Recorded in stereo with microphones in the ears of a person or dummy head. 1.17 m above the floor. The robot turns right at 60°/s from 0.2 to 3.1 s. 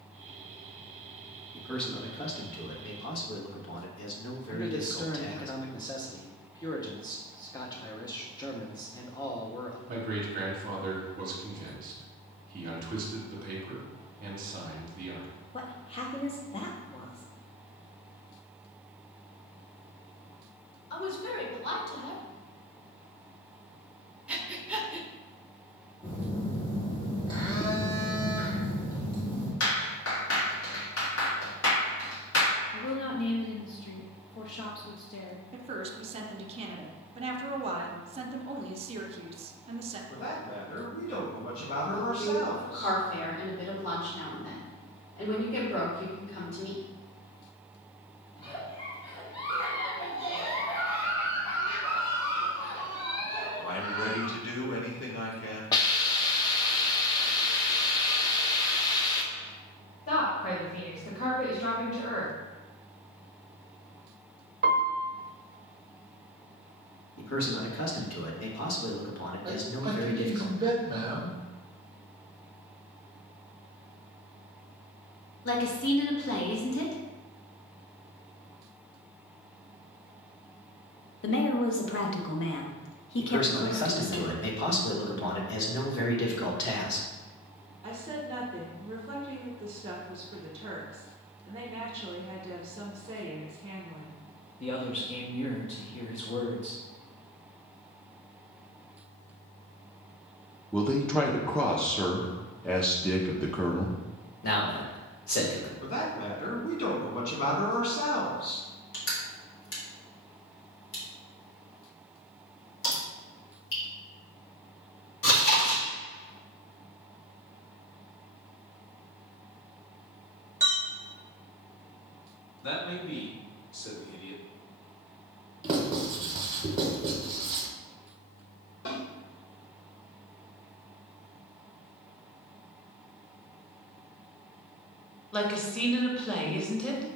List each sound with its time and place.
1.5 s a man speaking: 10° right, 1.0 m; by 5.5 s 85° left, 1.0 m
4.5 s a man speaking: 25° left (ahead or behind), 0.6 m
9.9 s a man speaking: 40° right (ahead or behind), 0.8 m
15.5 s a woman speaking: 30° left (ahead or behind), 0.6 m
20.9 s a woman speaking: 60° left (ahead or behind), 1.8 m
24.3 s breathing: 5° right (ahead or behind), 0.6 m
26.0 s a phone buzzing: 25° left (ahead or behind), 0.7 m
29.6 s a clap: 85° left, 1.6 m
32.7 s a woman speaking: 60° left (ahead or behind), 0.5 m
35.5 s a woman speaking: 30° right (ahead or behind), 0.6 m
40.1 s a man speaking: 45° left (ahead or behind), 1.8 m
41.9 s a woman speaking: 70° left (ahead or behind), 1.7 m
48.4 s a giggle: 30° left (ahead or behind), 0.8 m
53.6 s a man speaking: 60° left (ahead or behind), 1.2 m
55.7 s a hiss: 25° left (ahead or behind), 0.5 m
60.1 s a woman speaking: 45° left (ahead or behind), 1.1 m
64.6 s a piano: 50° right (ahead or behind), 0.6 m
67.2 s a man speaking: 80° left, 1.2 m
69.5 s a man speaking: 20° right (ahead or behind), 0.7 m
75.5 s a woman speaking: 65° left (ahead or behind), 1.0 m
81.2 s a woman speaking: 65° left (ahead or behind), 0.7 m
83.2 s a man speaking: 60° left (ahead or behind), 1.4 m
87.8 s a woman speaking: 25° right (ahead or behind), 0.6 m
94.6 s a man speaking: 40° left (ahead or behind), 0.6 m
100.7 s a man speaking: 5° left (ahead or behind), 0.6 m
104.4 s a man speaking: 55° left (ahead or behind), 1.0 m
105.8 s a man speaking: 45° left (ahead or behind), 1.8 m
108.9 s crushing: 65° left (ahead or behind), 1.2 m
115.2 s chewing: 70° left (ahead or behind), 1.5 m
120.6 s a clink: 15° right (ahead or behind), 0.7 m
122.6 s a man speaking: 70° left (ahead or behind), 1.9 m
125.6 s writing: 35° right (ahead or behind), 1.1 m
128.8 s a snare drum: 70° left (ahead or behind), 1.6 m
135.3 s a woman speaking: 5° left (ahead or behind), 0.8 m